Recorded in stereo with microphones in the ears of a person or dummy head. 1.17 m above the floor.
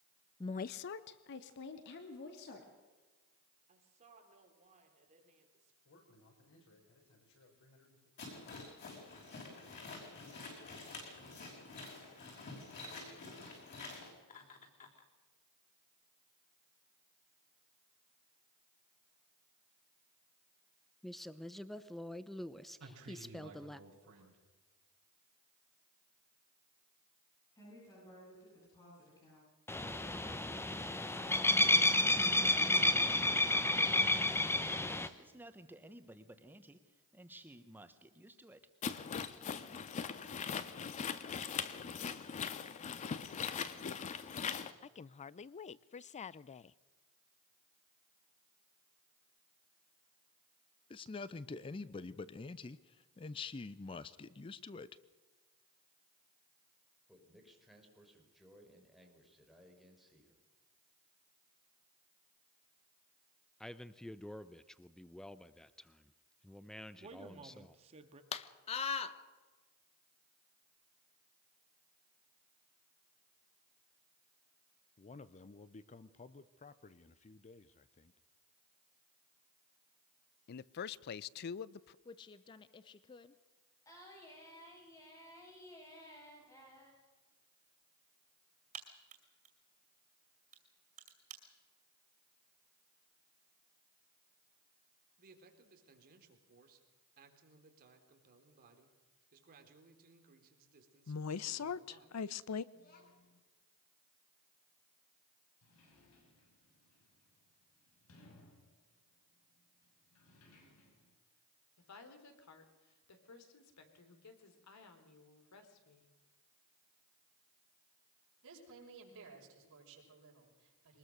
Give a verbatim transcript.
Moist art? I exclaimed, and voice art. I saw no wine at any of the sp- Workmen often enter it at a temperature of three hundred fifty. Miss Elizabeth Lloyd Lewis, he spelled aloud. Henry Dunbar looked at the deposit account. It's nothing to anybody but Auntie, and she must get used to it. I can hardly wait for Saturday. It's nothing to anybody but Auntie, and she must get used to it. What mixed transports of joy and anguish did I again see her. Ivan Fyodorovich will be well by that time, and will manage it all himself. Said Brit- ah! One of them will become public property in a few days, I think. In the first place, two of the... Pr- Would she have done it if she could? Oh, yeah, yeah, yeah. The effect of this tangential force, acting on the tide compelling body, is gradually to increase its distance... Moissart? I exclaimed. Yeah. If I leave the cart, the first inspector who gets his eye on me will arrest me. This plainly embarrassed his lordship a little, but he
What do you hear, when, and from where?
0.4 s a woman speaking: 10° left (ahead or behind), 0.5 m; by 2.7 s 60° left (ahead or behind), 3 m
3.7 s a woman speaking: 35° right (ahead or behind), 4.5 m
5.8 s a man speaking: 65° left (ahead or behind), 6 m
8.2 s a rattle: 50° left (ahead or behind), 5.5 m
14.2 s laughter: 35° left (ahead or behind), 4 m
21.0 s a woman speaking: 5° left (ahead or behind), 0.9 m
22.8 s a man speaking: 65° right (ahead or behind), 5.5 m
27.6 s a woman speaking: 20° left (ahead or behind), 10 m
29.7 s a bird: 10° left (ahead or behind), 1.0 m
35.2 s a man speaking: 10° right (ahead or behind), 1.3 m
38.8 s a rattle: 30° left (ahead or behind), 0.9 m
44.8 s a woman speaking: 25° left (ahead or behind), 0.5 m
50.9 s a man speaking: 25° left (ahead or behind), 0.7 m
57.1 s a man speaking: centre (ahead or behind), 4.5 m
63.6 s a man speaking: 5° left (ahead or behind), 0.6 m
67.0 s a man speaking: 30° right (ahead or behind), 1.8 m
68.3 s a scream: 35° left (ahead or behind), 1.3 m
75.0 s a man speaking: 30° left (ahead or behind), 0.8 m
80.5 s a man speaking: 55° left (ahead or behind), 0.6 m
82.0 s a woman speaking: 25° left (ahead or behind), 0.7 m
83.8 s singing: 20° left (ahead or behind), 8.5 m
88.7 s a crack: 40° right (ahead or behind), 2.5 m
95.2 s a man speaking: 45° right (ahead or behind), 3.5 m
101.1 s a woman speaking: 75° left (ahead or behind), 0.8 m
102.7 s a child speaking: 45° left (ahead or behind), 6.5 m
105.6 s a sliding door: 85° left, 6.5 m
111.8 s a woman speaking: 85° left, 3.5 m
118.4 s a woman speaking: 70° right (ahead or behind), 6 m